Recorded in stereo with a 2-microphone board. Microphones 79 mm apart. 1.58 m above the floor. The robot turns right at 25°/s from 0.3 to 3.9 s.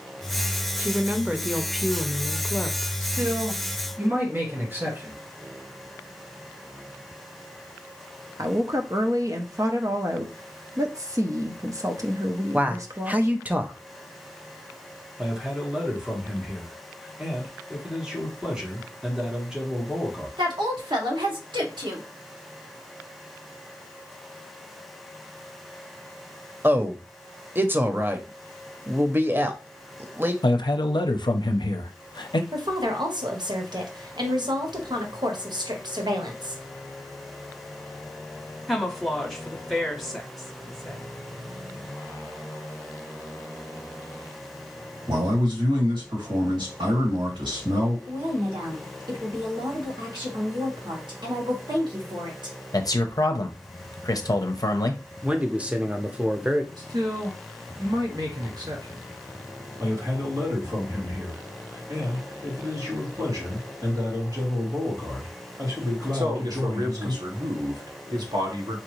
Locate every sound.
0.8 s a woman speaking: 25° right, 0.6 m; by 2.9 s 25° left, 0.6 m
3.0 s a man speaking: 50° right (ahead or behind), 1.2 m; by 5.1 s 25° right (ahead or behind), 1.2 m
8.4 s a woman speaking: 45° right (ahead or behind), 0.6 m
12.5 s a man speaking: 20° right (ahead or behind), 0.6 m
15.2 s a man speaking: 5° right (ahead or behind), 1.5 m
20.4 s a woman speaking: 75° right (ahead or behind), 1.2 m
26.6 s a man speaking: 25° right (ahead or behind), 0.6 m
30.4 s a man speaking: 70° left (ahead or behind), 0.6 m
32.5 s a woman speaking: 65° right (ahead or behind), 0.9 m
38.7 s a woman speaking: centre (ahead or behind), 0.5 m
45.1 s a man speaking: 85° right, 1.9 m
48.1 s a woman speaking: 75° right (ahead or behind), 1.5 m
52.7 s a man speaking: 50° left (ahead or behind), 0.7 m
55.2 s a man speaking: 15° right (ahead or behind), 0.6 m
56.8 s a man speaking: 60° right (ahead or behind), 0.9 m
59.8 s a man speaking: 50° right (ahead or behind), 1.8 m
66.1 s a man speaking: 60° right (ahead or behind), 1.1 m